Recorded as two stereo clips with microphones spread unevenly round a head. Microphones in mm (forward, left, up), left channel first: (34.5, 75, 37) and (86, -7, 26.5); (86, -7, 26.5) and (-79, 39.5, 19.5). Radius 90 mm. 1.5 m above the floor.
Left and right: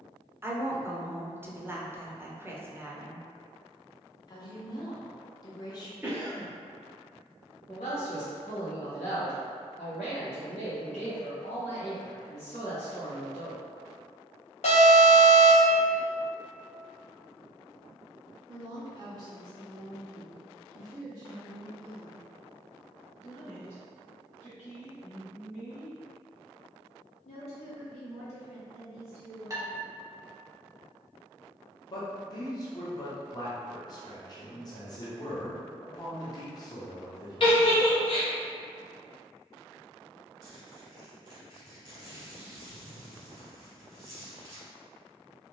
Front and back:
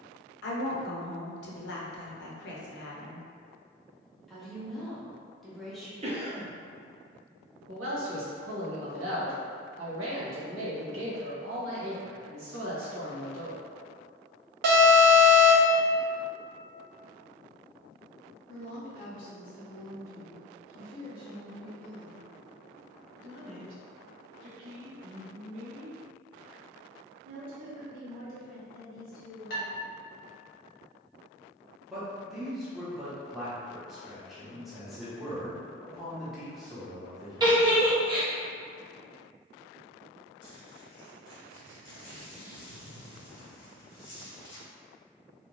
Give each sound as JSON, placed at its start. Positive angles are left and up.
{"t": 0.4, "sound": "a woman speaking", "azimuth_deg": 10, "distance_m": 0.7}
{"t": 4.3, "sound": "a woman speaking", "azimuth_deg": 75, "distance_m": 0.9}
{"t": 6.0, "sound": "a cough", "azimuth_deg": -140, "distance_m": 0.6}
{"t": 7.7, "sound": "a man speaking", "azimuth_deg": 155, "distance_m": 1.0}
{"t": 14.6, "sound": "an alarm", "azimuth_deg": 145, "distance_m": 0.5}
{"t": 18.5, "sound": "a woman speaking", "azimuth_deg": -10, "distance_m": 0.9}
{"t": 23.2, "sound": "a woman speaking", "azimuth_deg": 160, "distance_m": 1.0}
{"t": 27.2, "sound": "a woman speaking", "azimuth_deg": 125, "distance_m": 0.9}
{"t": 29.5, "sound": "dishes clattering", "azimuth_deg": -5, "distance_m": 0.7}
{"t": 31.9, "sound": "a man speaking", "azimuth_deg": 75, "distance_m": 1.0}
{"t": 37.4, "sound": "a giggle", "azimuth_deg": 100, "distance_m": 0.8}
{"t": 40.4, "sound": "a zipper", "azimuth_deg": -50, "distance_m": 1.2}